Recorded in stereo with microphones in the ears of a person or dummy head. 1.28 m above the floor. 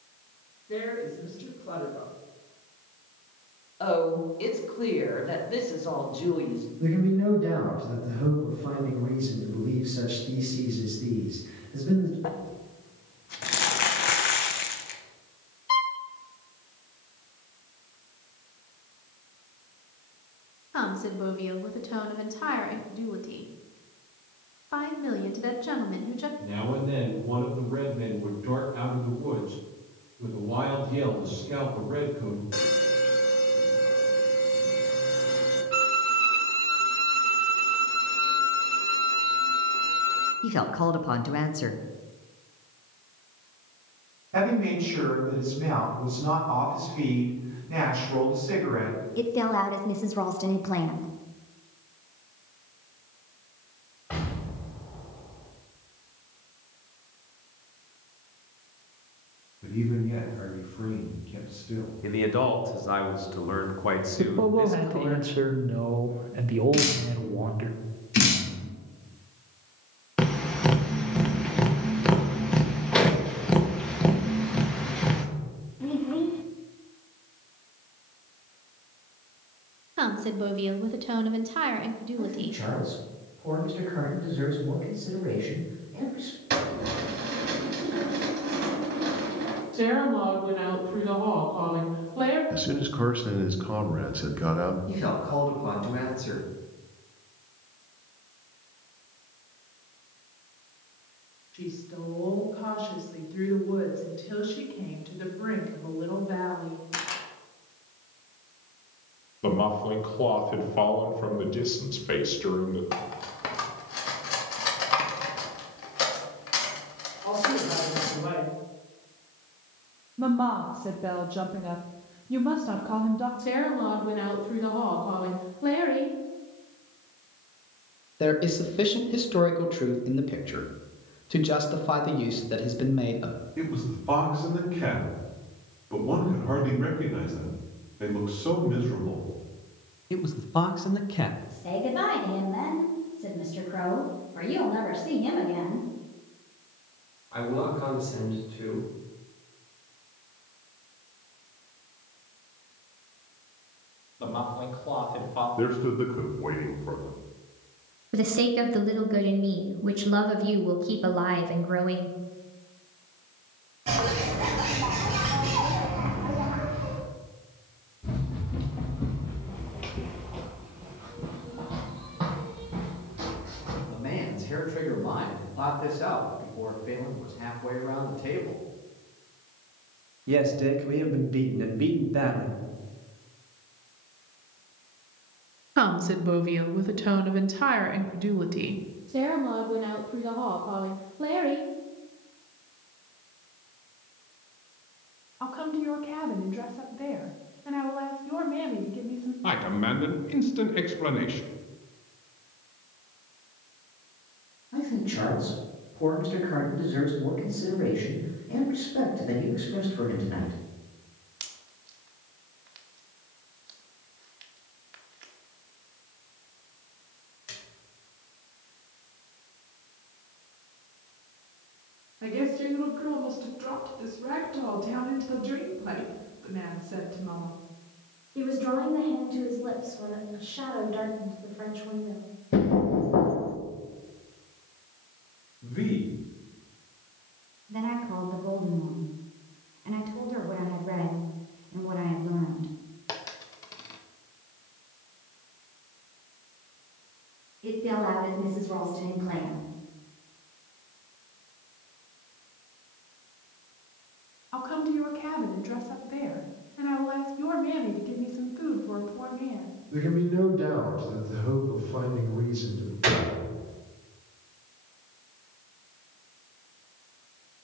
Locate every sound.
0.7 s a woman speaking: 35° left (ahead or behind), 3 m
3.8 s a woman speaking: 30° left (ahead or behind), 1.6 m
6.8 s a man speaking: 55° right (ahead or behind), 3 m
12.2 s crumpling: 50° left (ahead or behind), 0.6 m
15.7 s a violin: 75° left (ahead or behind), 0.8 m
20.7 s a woman speaking: 80° left, 1.2 m
26.4 s a man speaking: 60° right (ahead or behind), 3.5 m
32.5 s an alarm: 65° left (ahead or behind), 2.5 m
35.7 s a violin: 70° right (ahead or behind), 1.1 m
40.4 s a woman speaking: 70° left (ahead or behind), 0.5 m
44.3 s a man speaking: 70° right (ahead or behind), 3.5 m
49.2 s a woman speaking: 15° left (ahead or behind), 0.7 m
54.1 s an explosion: 10° left (ahead or behind), 1.6 m
59.6 s a man speaking: 25° left (ahead or behind), 1.5 m
62.0 s a man speaking: 70° left (ahead or behind), 1.2 m
64.2 s a man speaking: 40° right (ahead or behind), 0.7 m
66.7 s dripping: 55° left (ahead or behind), 1.7 m
70.2 s tapping: 5° left (ahead or behind), 0.7 m
75.8 s a child speaking: 10° left (ahead or behind), 0.6 m
80.0 s a woman speaking: 35° right (ahead or behind), 0.7 m
82.2 s a man speaking: 15° right (ahead or behind), 4 m
86.5 s keys jangling: 55° right (ahead or behind), 1.4 m
89.7 s a woman speaking: 20° right (ahead or behind), 3 m
92.5 s a man speaking: 10° right (ahead or behind), 0.8 m
94.9 s a woman speaking: 60° left (ahead or behind), 1.8 m
101.5 s a woman speaking: 55° left (ahead or behind), 2.5 m
106.9 s a camera shutter: 65° left (ahead or behind), 1.0 m
109.4 s a man speaking: 45° left (ahead or behind), 1.2 m
112.9 s cutlery clinking: 75° left (ahead or behind), 1.2 m
117.2 s a man speaking: 80° left, 3.5 m
120.2 s a woman speaking: 10° right (ahead or behind), 0.6 m
123.4 s a woman speaking: 45° left (ahead or behind), 1.8 m
128.2 s a man speaking: 25° left (ahead or behind), 1.0 m
133.6 s a man speaking: 5° right (ahead or behind), 3 m
140.1 s a man speaking: 20° left (ahead or behind), 0.5 m
141.5 s a woman speaking: 35° left (ahead or behind), 1.4 m
147.3 s a man speaking: 25° left (ahead or behind), 3 m
154.2 s a man speaking: 45° left (ahead or behind), 1.9 m
155.6 s a man speaking: 20° left (ahead or behind), 1.0 m
158.1 s a woman speaking: 60° right (ahead or behind), 0.8 m
163.9 s a bird: 30° right (ahead or behind), 1.1 m
168.0 s running footsteps: 25° left (ahead or behind), 2.0 m; by 173.8 s 30° right (ahead or behind), 3 m
173.9 s a man speaking: 50° left (ahead or behind), 2.5 m
180.3 s a man speaking: 85° right, 1.3 m
185.8 s a woman speaking: 45° right (ahead or behind), 0.7 m
189.1 s a woman speaking: 20° right (ahead or behind), 0.6 m
195.4 s a woman speaking: 5° left (ahead or behind), 1.2 m
199.4 s a man speaking: 30° left (ahead or behind), 1.0 m
204.7 s a man speaking: 50° left (ahead or behind), 2.5 m
211.4 s a pop: 60° right (ahead or behind), 1.1 m
217.5 s a splash: 70° left (ahead or behind), 1.8 m
222.2 s a woman speaking: 65° right (ahead or behind), 1.9 m
228.3 s a woman speaking: 15° right (ahead or behind), 3.5 m
232.5 s knocking: 60° left (ahead or behind), 0.5 m
235.6 s a man speaking: 75° left (ahead or behind), 2 m
237.7 s a woman speaking: 45° right (ahead or behind), 1.2 m
243.1 s a dropped coin: 20° left (ahead or behind), 0.5 m
247.6 s a woman speaking: 45° right (ahead or behind), 2 m
254.5 s a woman speaking: 80° left, 1.6 m
259.9 s a man speaking: 55° right (ahead or behind), 3.5 m
263.0 s a gunshot: 50° right (ahead or behind), 4 m